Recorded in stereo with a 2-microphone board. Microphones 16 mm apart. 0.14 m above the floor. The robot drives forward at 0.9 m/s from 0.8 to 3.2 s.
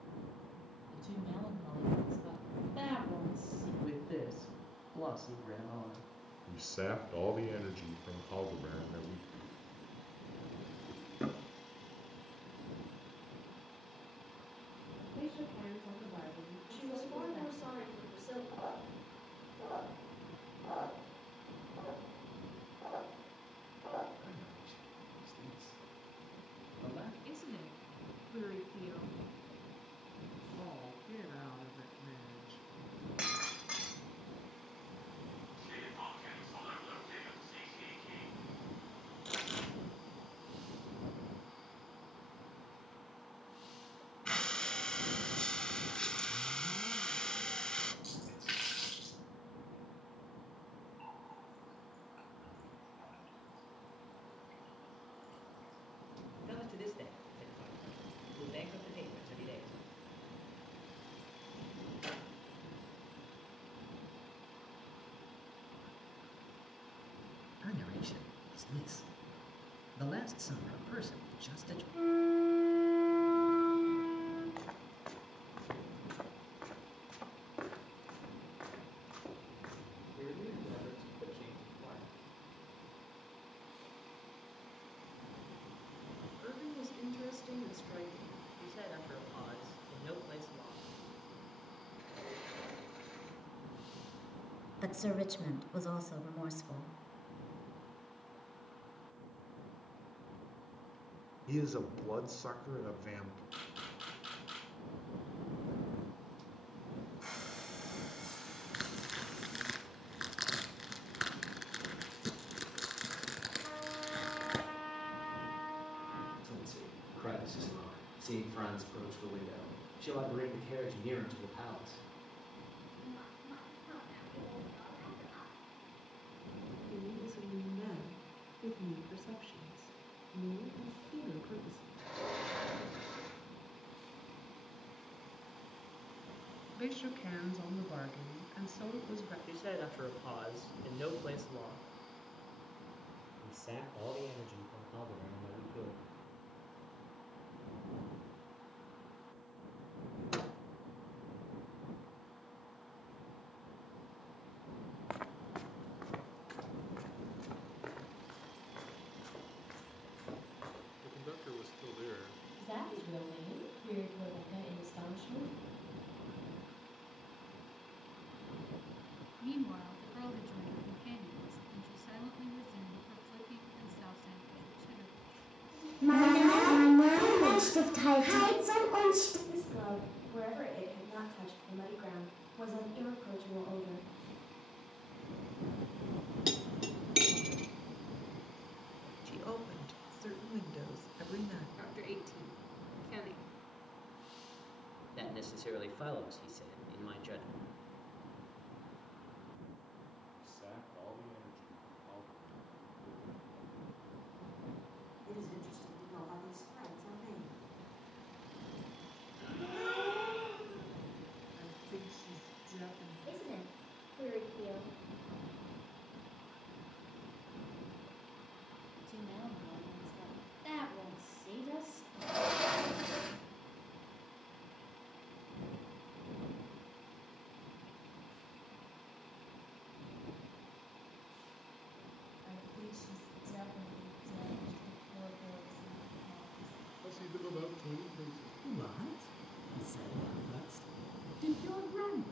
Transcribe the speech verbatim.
The two melancholy ones, the fat ones with this glossy red on. You sapped all the energy from Caldebaran that we... They shook hands on the wagon. She was far more sorry for Priscilla. Well, that isn't it, queried Theo. Oh, get out of it, Midge. Steve Hawkins, I'm Lieutenant C C King. Coming to this day, said Carter. We'll bankrupt the paper in thirty days. Our narration is this. The last summer, a person just a... Weirdly endeavored to change of heart. Irving was interesting and striking, he said after a pause, in no place lost. But Sir Richmond was also remorseful. He is a bloodsucker and a vampire. Excellency, cried Missus Locke, seeing Franz approach the window. Shall I bring the carriage nearer to the palace? He is a new man with new perceptions, new and keener purposes. They shook hands on the bargain, and so it was that he said after a pause, in no place lost. We sapped all the energy from Caldebaran that we could. Was still there. That was real lame, queried Rebecca in astonishment. Meanwhile, the girl had joined her companions, and she silently resumed her flicking and sousing of the chitter. Meine Mama stift Heizung und this glove, wherever it had not touched the muddy ground, was an irreproachable odor. She opened certain windows every night. Chapter eighteen. Kenny. That necessarily follows, he said, in my judgment. Sapped all the energy from Caldebaran. It is interesting to know how these stripes are made. I think she's deafened. Isn't it? Queried Theo. The two melancholy ones thought, that won't save us. I think she's definitely damaged the floorboards in the pegs. I see them about ten paces. What? I said, perplexed. Did your grandmother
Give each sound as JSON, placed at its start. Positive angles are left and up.
{"t": 0.9, "sound": "a woman speaking", "side_deg": -50, "distance_m": 4.5}
{"t": 3.8, "sound": "a woman speaking", "side_deg": 15, "distance_m": 4.0}
{"t": 6.5, "sound": "a man speaking", "side_deg": 0, "distance_m": 1.1}
{"t": 9.3, "sound": "a drawer", "side_deg": -45, "distance_m": 1.2}
{"t": 15.1, "sound": "a woman speaking", "side_deg": -10, "distance_m": 5.0}
{"t": 16.7, "sound": "a woman speaking", "side_deg": -5, "distance_m": 4.0}
{"t": 18.5, "sound": "a squeak", "side_deg": -15, "distance_m": 4.0}
{"t": 24.2, "sound": "a man speaking", "side_deg": -50, "distance_m": 4.5}
{"t": 27.2, "sound": "a woman speaking", "side_deg": 20, "distance_m": 1.6}
{"t": 30.6, "sound": "a woman speaking", "side_deg": 25, "distance_m": 1.4}
{"t": 33.2, "sound": "breaking glass", "side_deg": -70, "distance_m": 4.5}
{"t": 35.6, "sound": "whispering", "side_deg": -70, "distance_m": 4.5}
{"t": 39.2, "sound": "crumpling", "side_deg": 25, "distance_m": 3.0}
{"t": 44.2, "sound": "breathing", "side_deg": 45, "distance_m": 0.8}
{"t": 48.0, "sound": "a splash", "side_deg": 10, "distance_m": 5.5}
{"t": 51.0, "sound": "a running tap", "side_deg": -5, "distance_m": 7.5}
{"t": 56.5, "sound": "a man speaking", "side_deg": -5, "distance_m": 3.5}
{"t": 62.0, "sound": "a clap", "side_deg": -60, "distance_m": 2.5}
{"t": 67.6, "sound": "a man speaking", "side_deg": 10, "distance_m": 1.8}
{"t": 71.9, "sound": "a flute", "side_deg": -35, "distance_m": 2.5}
{"t": 74.6, "sound": "footsteps", "side_deg": 25, "distance_m": 2.5}
{"t": 80.2, "sound": "a man speaking", "side_deg": -10, "distance_m": 4.0}
{"t": 86.4, "sound": "a woman speaking", "side_deg": -10, "distance_m": 1.7}
{"t": 88.6, "sound": "a man speaking", "side_deg": -10, "distance_m": 1.7}
{"t": 92.0, "sound": "a sliding door", "side_deg": -55, "distance_m": 2.5}
{"t": 94.8, "sound": "a woman speaking", "side_deg": 5, "distance_m": 1.1}
{"t": 101.5, "sound": "a man speaking", "side_deg": -20, "distance_m": 1.2}
{"t": 103.5, "sound": "a camera shutter", "side_deg": -35, "distance_m": 5.0}
{"t": 107.2, "sound": "breathing", "side_deg": 15, "distance_m": 6.5}
{"t": 108.7, "sound": "tearing paper", "side_deg": -10, "distance_m": 1.8}
{"t": 113.6, "sound": "a trumpet", "side_deg": -20, "distance_m": 5.0}
{"t": 116.4, "sound": "a man speaking", "side_deg": -10, "distance_m": 4.0}
{"t": 123.0, "sound": "a woman speaking", "side_deg": 10, "distance_m": 2.5}
{"t": 126.9, "sound": "a woman speaking", "side_deg": -35, "distance_m": 1.9}
{"t": 131.9, "sound": "a sliding door", "side_deg": -75, "distance_m": 6.0}
{"t": 136.8, "sound": "a woman speaking", "side_deg": 15, "distance_m": 1.4}
{"t": 139.5, "sound": "a man speaking", "side_deg": -5, "distance_m": 1.2}
{"t": 143.4, "sound": "a man speaking", "side_deg": -20, "distance_m": 3.0}
{"t": 150.3, "sound": "a microwave", "side_deg": -20, "distance_m": 1.1}
{"t": 155.1, "sound": "footsteps", "side_deg": -25, "distance_m": 0.7}
{"t": 161.0, "sound": "a man speaking", "side_deg": -25, "distance_m": 1.1}
{"t": 162.6, "sound": "a woman speaking", "side_deg": 15, "distance_m": 3.5}
{"t": 169.4, "sound": "a woman speaking", "side_deg": -5, "distance_m": 1.3}
{"t": 175.2, "sound": "a cupboard door", "side_deg": -55, "distance_m": 3.5}
{"t": 179.5, "sound": "a woman speaking", "side_deg": 10, "distance_m": 5.5}
{"t": 186.5, "sound": "cutlery clinking", "side_deg": -35, "distance_m": 1.0}
{"t": 189.2, "sound": "a woman speaking", "side_deg": 0, "distance_m": 1.3}
{"t": 191.8, "sound": "a woman speaking", "side_deg": -10, "distance_m": 1.5}
{"t": 195.2, "sound": "a man speaking", "side_deg": -5, "distance_m": 1.4}
{"t": 200.3, "sound": "a man speaking", "side_deg": -45, "distance_m": 3.5}
{"t": 205.3, "sound": "a woman speaking", "side_deg": 15, "distance_m": 6.5}
{"t": 209.4, "sound": "a gasp", "side_deg": -10, "distance_m": 7.5}
{"t": 211.6, "sound": "a woman speaking", "side_deg": -25, "distance_m": 1.4}
{"t": 213.2, "sound": "a woman speaking", "side_deg": -15, "distance_m": 7.0}
{"t": 219.0, "sound": "a woman speaking", "side_deg": -30, "distance_m": 2.5}
{"t": 222.1, "sound": "a sliding door", "side_deg": -40, "distance_m": 2.0}
{"t": 232.4, "sound": "a woman speaking", "side_deg": 10, "distance_m": 4.5}
{"t": 237.0, "sound": "a man speaking", "side_deg": -15, "distance_m": 1.8}
{"t": 238.6, "sound": "a man speaking", "side_deg": 20, "distance_m": 1.8}